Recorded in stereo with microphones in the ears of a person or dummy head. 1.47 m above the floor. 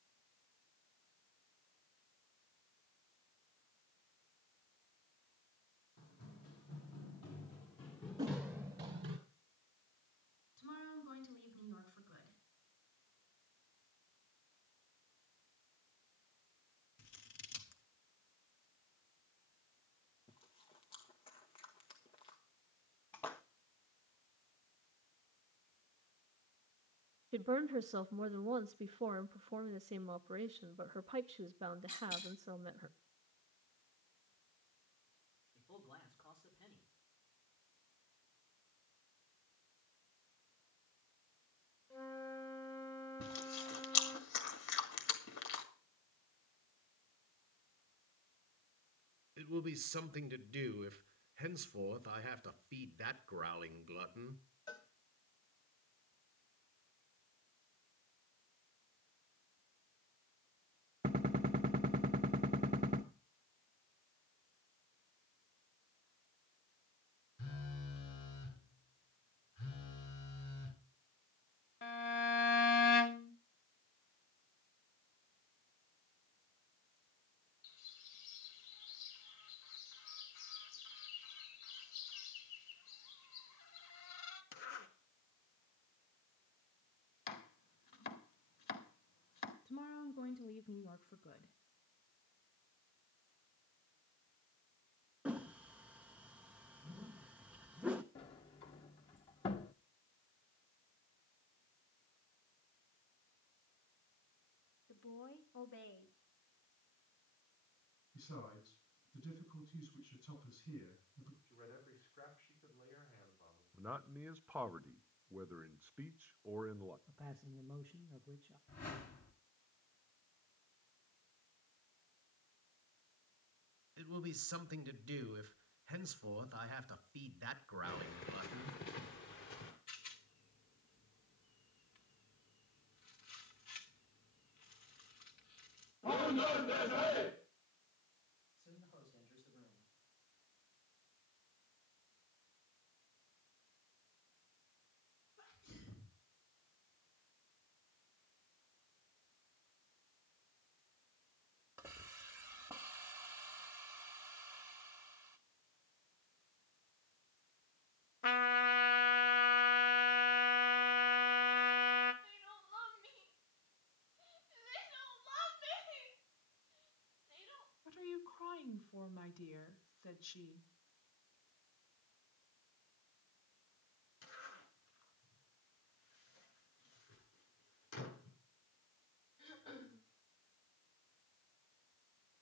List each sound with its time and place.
6.0 s running footsteps: 55° left (ahead or behind), 3.5 m; by 9.2 s 35° right (ahead or behind), 1.7 m
8.2 s a whoosh: 20° right (ahead or behind), 0.9 m
10.6 s a woman speaking: 80° left, 6 m
17.0 s scissors: 60° left (ahead or behind), 1.4 m
20.3 s chewing: 25° left (ahead or behind), 1.5 m
23.1 s a splash: 10° left (ahead or behind), 0.6 m
27.3 s a woman speaking: 30° right (ahead or behind), 0.7 m
31.9 s a dropped coin: 35° left (ahead or behind), 9.5 m
35.5 s a man speaking: 20° left (ahead or behind), 3.5 m
41.9 s a flute: 10° left (ahead or behind), 1.6 m
43.2 s chewing: 70° left (ahead or behind), 1.8 m
49.4 s a man speaking: 55° right (ahead or behind), 0.7 m
54.7 s a cowbell: 15° left (ahead or behind), 1.2 m
61.0 s a gunshot: 35° right (ahead or behind), 0.8 m
67.4 s a phone buzzing: 70° left (ahead or behind), 2.5 m
71.8 s a violin: 50° left (ahead or behind), 0.9 m
77.6 s a bird: 70° left (ahead or behind), 1.8 m
84.5 s a zipper: 55° left (ahead or behind), 1.5 m
87.3 s chopping: 60° left (ahead or behind), 1.6 m
89.7 s a woman speaking: 40° left (ahead or behind), 0.9 m
95.2 s a whoosh: 10° right (ahead or behind), 0.8 m
98.2 s a sliding door: 30° left (ahead or behind), 0.6 m
104.9 s a woman speaking: 55° left (ahead or behind), 1.8 m
108.1 s a man speaking: 85° left, 8.5 m
111.5 s a man speaking: 40° left (ahead or behind), 9.5 m
113.7 s a man speaking: 10° right (ahead or behind), 0.8 m
117.1 s a man speaking: 5° right (ahead or behind), 1.0 m
118.7 s a whoosh: 35° left (ahead or behind), 1.6 m
124.0 s a man speaking: 80° right, 1.0 m
127.8 s footsteps: 40° left (ahead or behind), 1.7 m; by 129.7 s 55° left (ahead or behind), 2.5 m
129.9 s a rattle: 40° left (ahead or behind), 1.0 m
136.0 s a shout: 25° left (ahead or behind), 1.9 m
138.6 s a man speaking: 50° left (ahead or behind), 8.5 m
145.4 s a sneeze: 55° left (ahead or behind), 2.5 m
151.8 s a hiss: 15° right (ahead or behind), 1.0 m
158.2 s a trumpet: 45° left (ahead or behind), 0.9 m
162.2 s crying: 20° left (ahead or behind), 8.5 m
167.8 s a woman speaking: 75° left (ahead or behind), 1.7 m
174.2 s a zipper: 70° left (ahead or behind), 8.5 m
179.4 s throat clearing: 25° left (ahead or behind), 6.5 m